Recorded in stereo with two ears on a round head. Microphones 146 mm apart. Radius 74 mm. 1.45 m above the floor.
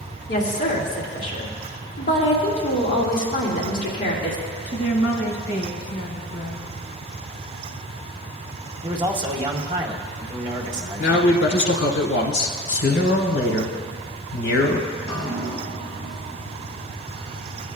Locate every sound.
0.3 s a woman speaking: 45° left (ahead or behind), 2 m
4.7 s a woman speaking: 80° left, 1.9 m
8.8 s a man speaking: 25° right (ahead or behind), 1.2 m
11.0 s a man speaking: 70° left (ahead or behind), 1.3 m
12.7 s a man speaking: 75° left (ahead or behind), 1.3 m
14.9 s dripping: 10° left (ahead or behind), 1.6 m